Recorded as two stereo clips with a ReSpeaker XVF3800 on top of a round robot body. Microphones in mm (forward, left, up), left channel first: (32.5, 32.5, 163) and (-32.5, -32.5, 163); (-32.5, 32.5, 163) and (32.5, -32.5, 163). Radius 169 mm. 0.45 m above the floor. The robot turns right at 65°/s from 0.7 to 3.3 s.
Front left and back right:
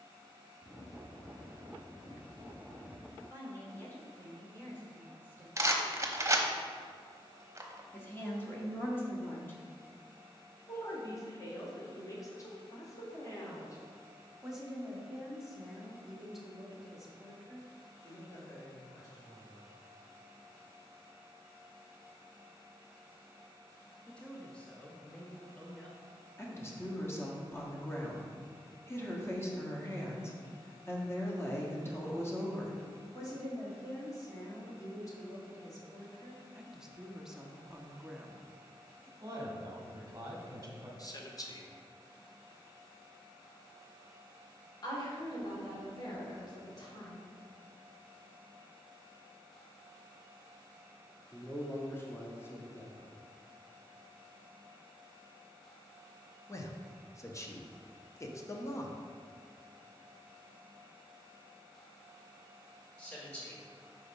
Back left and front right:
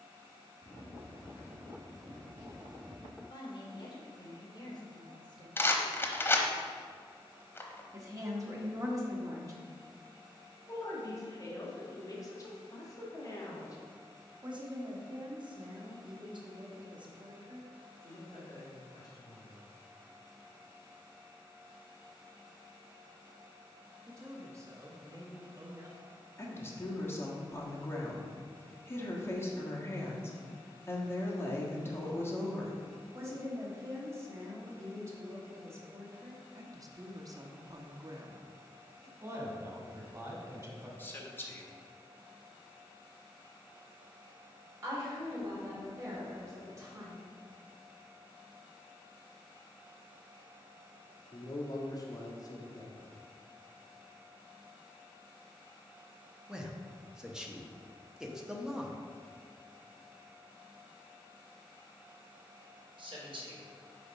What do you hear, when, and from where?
3.3 s a woman speaking: 110° left, 1.9 m
5.6 s a rattle: 175° right, 1.0 m
7.9 s a woman speaking: 10° right, 1.6 m
10.7 s a woman speaking: 90° left, 2 m
14.4 s a woman speaking: 50° right, 1.5 m
18.0 s a man speaking: 90° left, 2 m
24.1 s a man speaking: 25° right, 1.1 m
26.4 s a woman speaking: 90° left, 1.5 m
33.1 s a woman speaking: 5° left, 1.9 m
36.5 s a woman speaking: 55° right, 1.0 m
39.2 s a man speaking: 90° right, 1.6 m
41.0 s a man speaking: 75° left, 1.4 m
44.8 s a woman speaking: 10° left, 2.5 m
51.3 s a man speaking: 100° left, 1.3 m
56.5 s a man speaking: 35° left, 1.0 m
63.0 s a man speaking: 15° right, 1.7 m